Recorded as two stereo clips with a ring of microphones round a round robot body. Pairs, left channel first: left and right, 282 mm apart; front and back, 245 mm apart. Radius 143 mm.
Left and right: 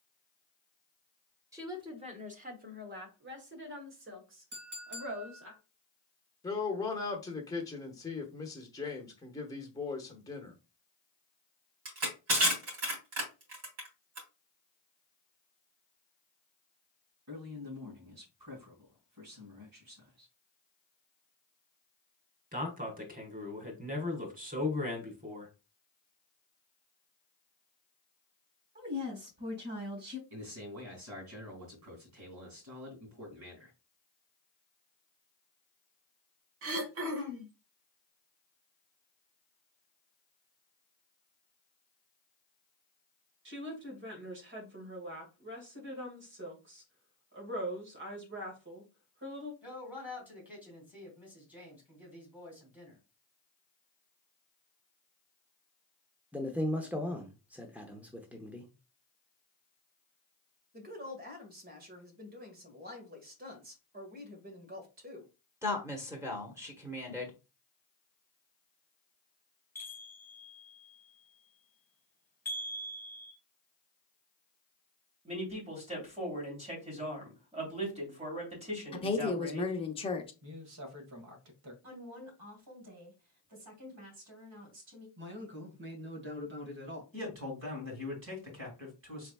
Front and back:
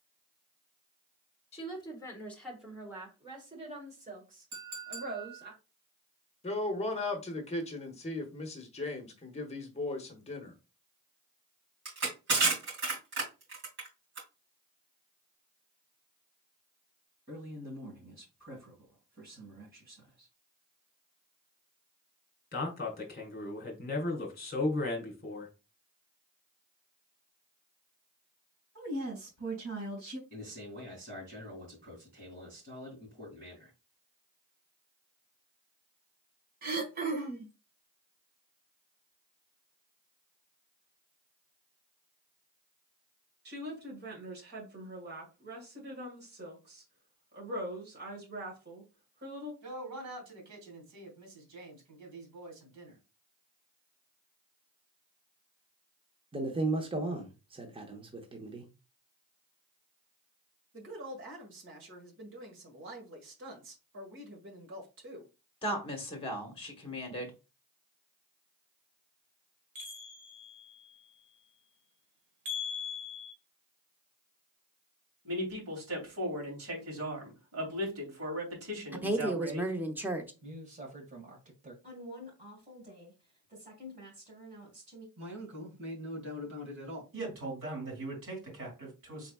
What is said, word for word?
She lifted Ventnor's head from her lap, rested it on the silks, arose. Go run out to the kitchen and see if Missus James can give these boys some dinner. Early in the morning is preferable for summer exercise. Dot thought the kangaroo had never looked so grand before. Oh yes, poor child, she... In the same way, I saw our general once approach the table in a stolid, important manner. She lifted Ventnor's head from her lap, rested it on the silks, arose, eyes wrathful, her little... Go run out to the kitchen and see if Missus James can give these boys some dinner. Then the thing must go on, said Adams with dignity. The good old Atom Smasher has been doing some lively stunts, or we'd have been engulfed too. Stop, Miss Savell, she commanded. Many people stepped forward and checked his arm, uplifted for a repetition of his outrage. Apathia was murdered in church. Mew suffered from Arctic thirst. On one awful day, the second master announced to me... My uncle made no doubt about it at all. He had told them that he would take the captive to a...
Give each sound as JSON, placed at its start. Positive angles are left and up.
{"t": 1.5, "sound": "a woman speaking", "azimuth_deg": -25, "distance_m": 1.2}
{"t": 4.5, "sound": "a clink", "azimuth_deg": -145, "distance_m": 2.5}
{"t": 6.4, "sound": "a man speaking", "azimuth_deg": 25, "distance_m": 0.9}
{"t": 11.8, "sound": "crushing", "azimuth_deg": -130, "distance_m": 3.0}
{"t": 17.3, "sound": "a man speaking", "azimuth_deg": -125, "distance_m": 2.0}
{"t": 22.5, "sound": "a man speaking", "azimuth_deg": -40, "distance_m": 1.6}
{"t": 28.8, "sound": "a woman speaking", "azimuth_deg": -145, "distance_m": 3.5}
{"t": 30.3, "sound": "a man speaking", "azimuth_deg": -125, "distance_m": 3.5}
{"t": 36.6, "sound": "throat clearing", "azimuth_deg": -125, "distance_m": 1.1}
{"t": 43.5, "sound": "a woman speaking", "azimuth_deg": -135, "distance_m": 2.0}
{"t": 49.6, "sound": "a man speaking", "azimuth_deg": -175, "distance_m": 3.0}
{"t": 56.3, "sound": "a man speaking", "azimuth_deg": -165, "distance_m": 0.7}
{"t": 60.7, "sound": "a woman speaking", "azimuth_deg": -145, "distance_m": 1.7}
{"t": 65.6, "sound": "a woman speaking", "azimuth_deg": -25, "distance_m": 1.2}
{"t": 69.8, "sound": "a chime", "azimuth_deg": 170, "distance_m": 2.0}
{"t": 75.2, "sound": "a man speaking", "azimuth_deg": -155, "distance_m": 3.0}
{"t": 78.9, "sound": "a woman speaking", "azimuth_deg": 115, "distance_m": 0.8}
{"t": 80.4, "sound": "a man speaking", "azimuth_deg": -115, "distance_m": 1.9}
{"t": 81.8, "sound": "a woman speaking", "azimuth_deg": -115, "distance_m": 3.0}
{"t": 85.2, "sound": "a man speaking", "azimuth_deg": -140, "distance_m": 2.5}
{"t": 87.1, "sound": "a man speaking", "azimuth_deg": -135, "distance_m": 3.5}